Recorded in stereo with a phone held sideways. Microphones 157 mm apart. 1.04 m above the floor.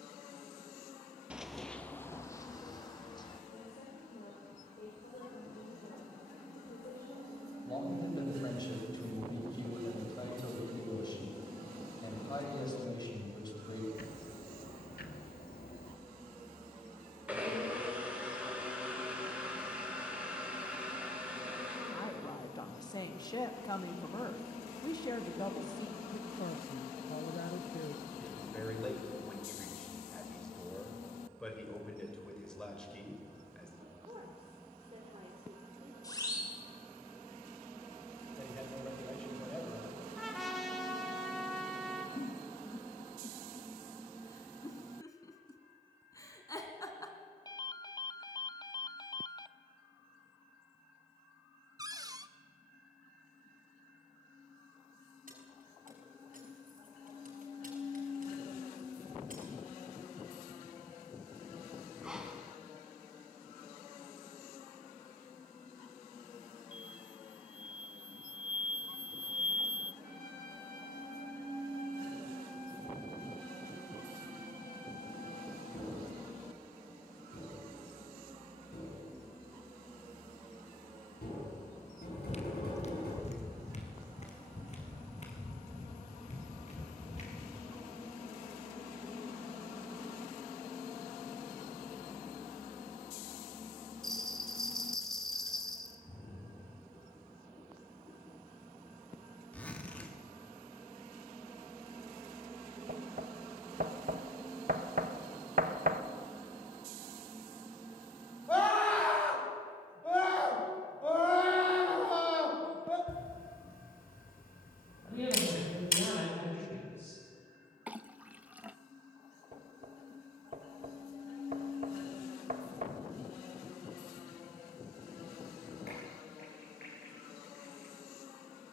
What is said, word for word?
Long had been friendship between Rikiu and the Taito Ikiyoshi, and high estimation was great. I arrived on the same ship coming from Earth. We shared the double seat with Carson, Colorado Springs. Very late when he reached Abby's door, but he opened it with his latchkey. They had no recollection whatever.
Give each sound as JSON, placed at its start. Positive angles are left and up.
{"t": 1.3, "sound": "running footsteps", "side_deg": -10, "distance_m": 1.0}
{"t": 3.5, "sound": "a woman speaking", "side_deg": 85, "distance_m": 4.5}
{"t": 7.7, "sound": "a man speaking", "side_deg": 30, "distance_m": 6.5}
{"t": 13.9, "sound": "ticking", "side_deg": 75, "distance_m": 1.6}
{"t": 17.3, "sound": "a blender", "side_deg": -10, "distance_m": 5.5}
{"t": 21.9, "sound": "a woman speaking", "side_deg": 25, "distance_m": 1.8}
{"t": 26.1, "sound": "a woman speaking", "side_deg": 75, "distance_m": 0.7}
{"t": 28.2, "sound": "a man speaking", "side_deg": 5, "distance_m": 5.0}
{"t": 33.8, "sound": "a woman speaking", "side_deg": -40, "distance_m": 2.5}
{"t": 36.0, "sound": "a siren", "side_deg": 25, "distance_m": 4.0}
{"t": 38.4, "sound": "a man speaking", "side_deg": 5, "distance_m": 5.0}
{"t": 40.2, "sound": "a trumpet", "side_deg": 0, "distance_m": 3.0}
{"t": 42.2, "sound": "a giggle", "side_deg": 20, "distance_m": 2.5}
{"t": 47.5, "sound": "a ringtone", "side_deg": 25, "distance_m": 0.6}
{"t": 51.8, "sound": "a cupboard door", "side_deg": -25, "distance_m": 0.7}
{"t": 55.3, "sound": "keys jangling", "side_deg": -60, "distance_m": 5.5}
{"t": 62.0, "sound": "breathing", "side_deg": -5, "distance_m": 3.0}
{"t": 66.7, "sound": "an explosion", "side_deg": 35, "distance_m": 0.5}
{"t": 70.0, "sound": "a trumpet", "side_deg": 70, "distance_m": 9.5}
{"t": 75.7, "sound": "tapping", "side_deg": 85, "distance_m": 7.5}
{"t": 82.1, "sound": "footsteps", "side_deg": 40, "distance_m": 1.5}
{"t": 94.0, "sound": "a bell", "side_deg": 5, "distance_m": 2.5}
{"t": 96.0, "sound": "a splash", "side_deg": 25, "distance_m": 8.5}
{"t": 99.5, "sound": "a zipper", "side_deg": 10, "distance_m": 2.5}
{"t": 102.9, "sound": "knocking", "side_deg": -60, "distance_m": 1.0}
{"t": 108.5, "sound": "a scream", "side_deg": 10, "distance_m": 6.5}
{"t": 113.1, "sound": "a camera shutter", "side_deg": 65, "distance_m": 4.0}
{"t": 115.0, "sound": "a woman speaking", "side_deg": 15, "distance_m": 6.5}
{"t": 117.9, "sound": "a clink", "side_deg": -10, "distance_m": 0.6}
{"t": 119.5, "sound": "knocking", "side_deg": -55, "distance_m": 1.4}
{"t": 125.9, "sound": "a crack", "side_deg": 75, "distance_m": 8.0}